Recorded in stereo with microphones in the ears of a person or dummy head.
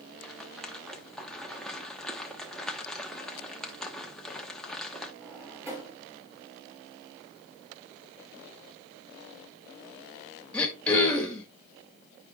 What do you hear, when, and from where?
0.2 s a rattle: 5° left (ahead or behind), 1.0 m
5.2 s a drawer: 15° right (ahead or behind), 3 m
10.5 s throat clearing: 10° left (ahead or behind), 1.7 m